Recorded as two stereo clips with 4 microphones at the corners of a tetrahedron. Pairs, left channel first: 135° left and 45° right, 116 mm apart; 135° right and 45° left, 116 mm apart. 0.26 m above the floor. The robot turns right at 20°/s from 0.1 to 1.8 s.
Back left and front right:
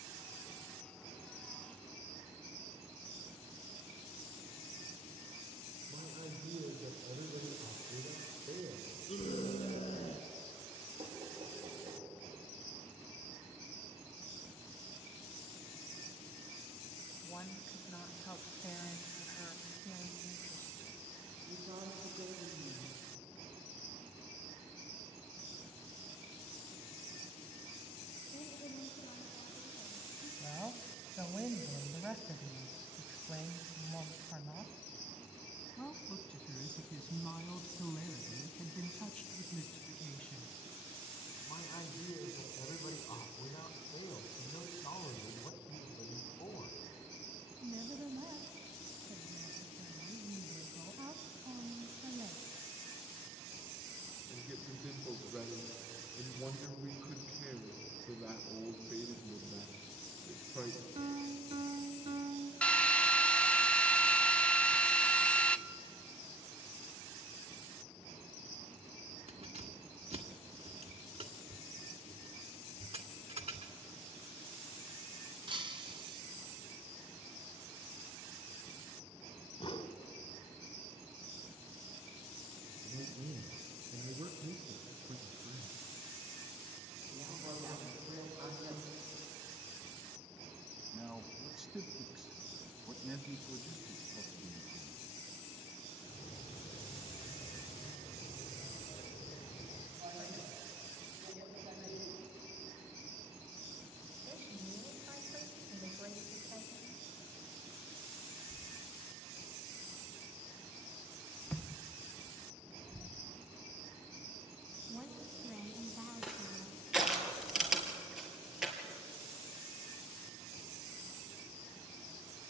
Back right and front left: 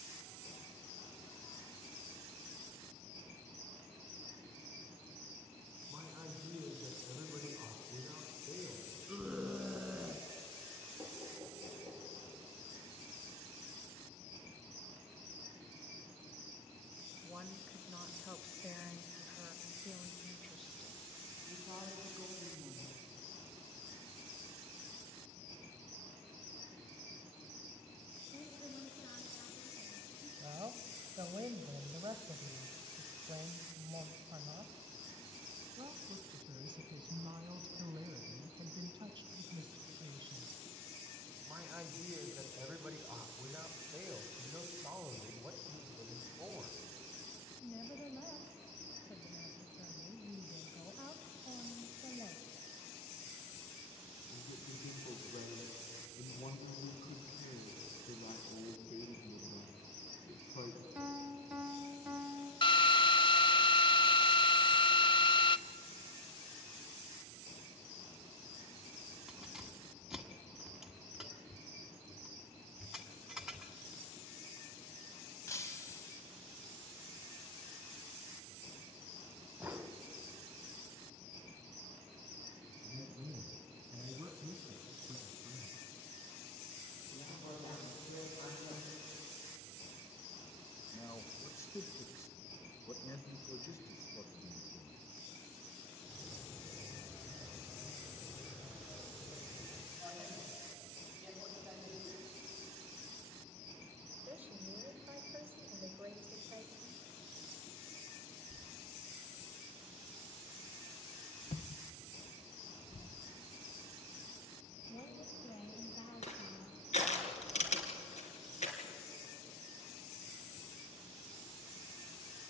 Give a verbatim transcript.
My idea is that everybody opt without fail. One could not help staring at her and feeling interested. You thought it could go in. Well, the wind blew the rest of you, explained Montparnasse. Ralph looked at her as if his mild hilarity had been touched with mystification. My idea is that everybody ought without fail to know solemnly what he is living for. Nevertheless, said the master firmly, we will go out on the lake. We'll get the dimples ready, and wonder we could care for that old faded midnight that frightened us. It won't rain, and I work useless to quit my friends. Yeah, well, that was a real onion. Now, what's styptics? What antiphlogistics ought to be employed? Artemis, guess what this egg is? Dish needed by Percy in the Great Crusade? What was Gray and Val's plan?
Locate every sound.
5.8 s a man speaking: 35° right, 2.5 m
9.1 s a scream: 130° left, 3 m
11.0 s knocking: 75° right, 9 m
17.2 s a woman speaking: 140° left, 0.9 m
21.5 s a woman speaking: 55° right, 2.5 m
28.3 s a woman speaking: 165° left, 3.5 m
30.4 s a woman speaking: 45° left, 1.2 m
35.8 s a woman speaking: 60° left, 1.2 m
41.4 s a man speaking: 125° left, 1.5 m
47.6 s a woman speaking: 75° right, 1.4 m
54.3 s a man speaking: 130° right, 3 m
61.0 s a piano: 40° right, 1.8 m
62.6 s a drill: 150° right, 0.6 m
69.3 s keys jangling: 40° right, 1.6 m
75.5 s breaking glass: 75° right, 1.3 m
79.6 s a whoosh: 120° left, 1.4 m
82.8 s a man speaking: 15° right, 2 m
87.1 s a man speaking: 95° right, 9.5 m
90.9 s a man speaking: 125° right, 1.0 m
96.0 s a bird: 150° left, 3 m
100.0 s a man speaking: 45° right, 10 m
104.2 s a woman speaking: 5° right, 1.6 m
108.5 s a thud: 145° right, 2 m
114.9 s a woman speaking: 125° right, 2.0 m
116.2 s crushing: 130° right, 3.5 m